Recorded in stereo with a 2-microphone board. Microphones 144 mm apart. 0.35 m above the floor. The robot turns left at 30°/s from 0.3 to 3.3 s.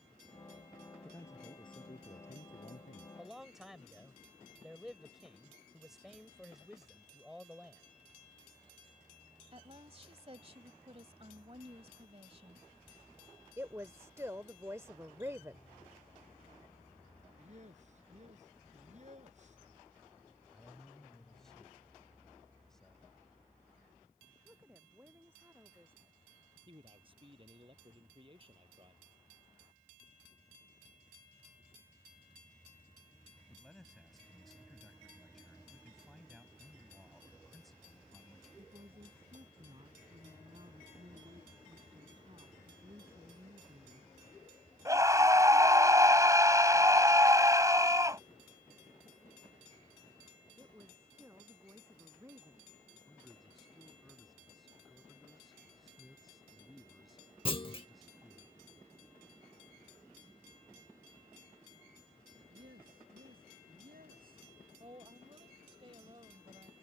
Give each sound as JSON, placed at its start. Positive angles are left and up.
{"t": 1.0, "sound": "a man speaking", "azimuth_deg": 170}
{"t": 3.2, "sound": "a man speaking", "side_deg": -5}
{"t": 9.5, "sound": "a woman speaking", "side_deg": -40}
{"t": 13.6, "sound": "a woman speaking", "side_deg": -20}
{"t": 17.4, "sound": "a man speaking", "side_deg": -50}
{"t": 20.5, "sound": "a man speaking", "side_deg": 5}
{"t": 24.4, "sound": "a woman speaking", "side_deg": -15}
{"t": 26.7, "sound": "a man speaking", "side_deg": -35}
{"t": 33.5, "sound": "a man speaking", "side_deg": 0}
{"t": 38.6, "sound": "a woman speaking", "side_deg": -40}
{"t": 44.9, "sound": "a scream", "side_deg": -20}
{"t": 50.6, "sound": "a woman speaking", "side_deg": -15}
{"t": 53.1, "sound": "a man speaking", "side_deg": 0}
{"t": 57.5, "sound": "a clunk", "side_deg": 35}
{"t": 62.5, "sound": "a man speaking", "side_deg": -75}
{"t": 64.8, "sound": "a woman speaking", "side_deg": -40}